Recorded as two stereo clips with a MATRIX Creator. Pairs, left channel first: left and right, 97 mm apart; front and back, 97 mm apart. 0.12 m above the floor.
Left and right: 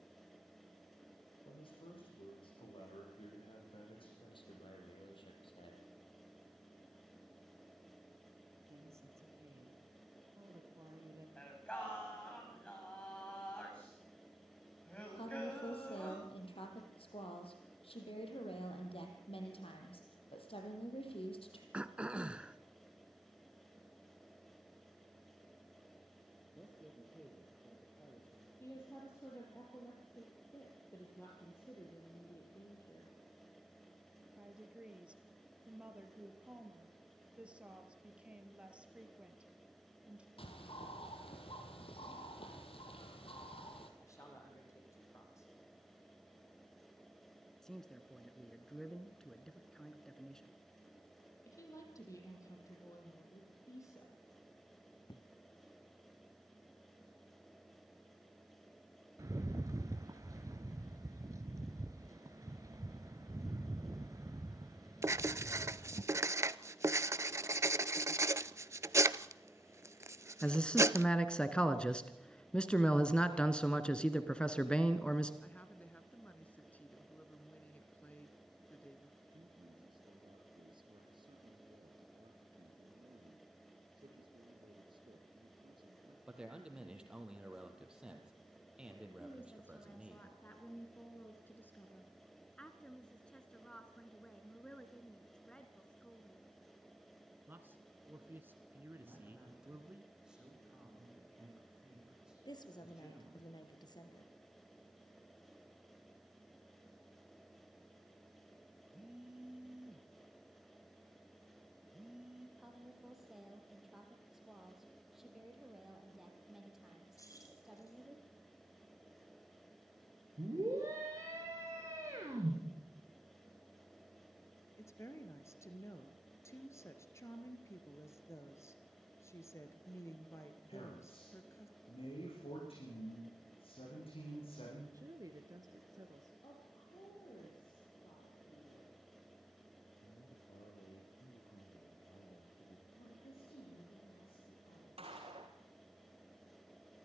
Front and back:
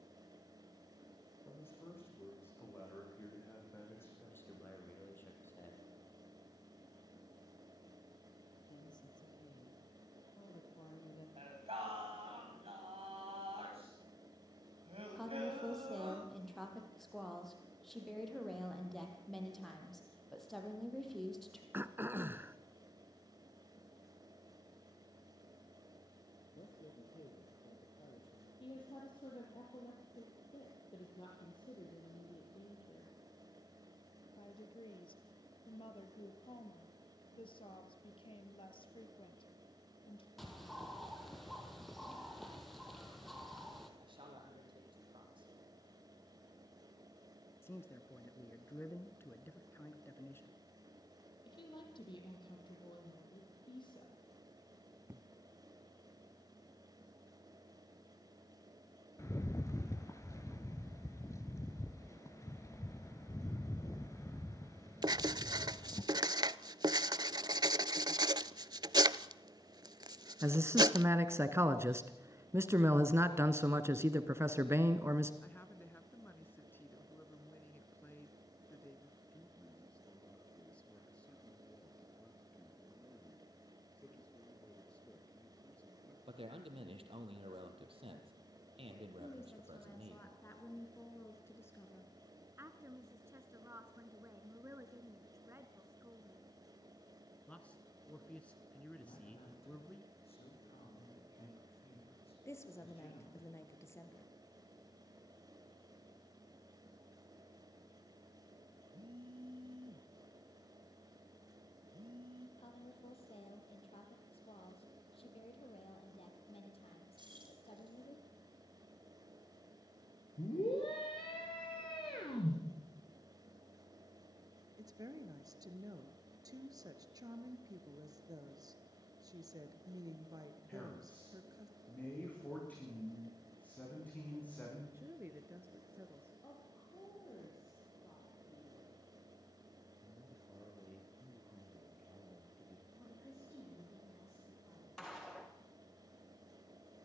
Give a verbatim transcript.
From his first words, the latter appeared to have been expressed in Riley shook his head. Listen to me. How the party that Hugging the full sail in tropic squalls, she buried her rail and deck many times, but stubbornly refused to What's irritating is that the pilot he has had a sort of epileptic fit, but is not considered an immediate danger. By degrees, the mother grew calmer. The sobs became less frequent. And I shall not undertake to promise you. It seems, therefore, that we are driven to a different kind of definition. If you like to be uncomfortable and morbid, be so. As a systematic psychologist, Mister Mill has not done so much as either Professor Bain or Mister I happen to have the money, said Tito, whoever winning it played the day before. But they're undiminished only in a relative sense, and in reference to present need. That would be full loath to discover. After Missus Chester Ross went away, Marilla gave me a dreadful scolding. Plus, Orpheus and Eurydice were re- This was on the night of the ninth of December. Calling her full sail in tropic squalls, she buried her rail and deck many times, but stubbornly refused. It's very nice to know two such charming people as those, she said, meaning by those her cousin. May fourteenth, seventeen seventy. Surely the dust that settles. Of course, thought Peter. And far away from behind them, I went to be. For Christine, he passed the fire.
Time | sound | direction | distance
1.4 | a man speaking | 65° left | 8.5 m
4.3 | a man speaking | 70° left | 4.5 m
8.7 | a woman speaking | 35° right | 3 m
11.4 | singing | 165° left | 8.5 m
15.2 | a woman speaking | 90° left | 5 m
21.7 | throat clearing | 150° right | 0.9 m
26.5 | a man speaking | 15° left | 3 m
28.6 | a woman speaking | 30° left | 3.5 m
34.4 | a woman speaking | 10° right | 2.5 m
40.4 | a bird | 90° left | 2.5 m
44.0 | a man speaking | 145° left | 7 m
47.6 | a man speaking | 15° left | 1.1 m
51.5 | a woman speaking | 35° left | 5.5 m
55.1 | an explosion | 120° left | 0.6 m
59.2 | a rattle | 45° right | 1.2 m
65.0 | writing | 145° right | 0.5 m
70.4 | a man speaking | 160° left | 1.5 m
75.4 | a woman speaking | 40° left | 1.4 m
79.3 | a man speaking | 75° right | 3 m
86.3 | a man speaking | 170° right | 3 m
89.2 | a woman speaking | 40° left | 1.9 m
92.6 | a woman speaking | 160° left | 1.2 m
97.5 | a man speaking | 60° right | 1.4 m
99.0 | a man speaking | 5° right | 7 m
102.5 | a woman speaking | 60° left | 2.5 m
108.9 | a phone buzzing | 170° right | 1.7 m
112.6 | a woman speaking | 5° right | 4 m
117.2 | keys jangling | 145° left | 3 m
120.4 | a scream | 30° right | 6.5 m
124.8 | a woman speaking | 145° left | 1.9 m
130.7 | a man speaking | 75° left | 8 m
134.9 | a woman speaking | 120° right | 1.5 m
136.4 | a woman speaking | 55° left | 5 m
140.0 | a man speaking | 90° left | 2.5 m
143.0 | a woman speaking | 95° left | 8.5 m
145.0 | a gunshot | 85° right | 4 m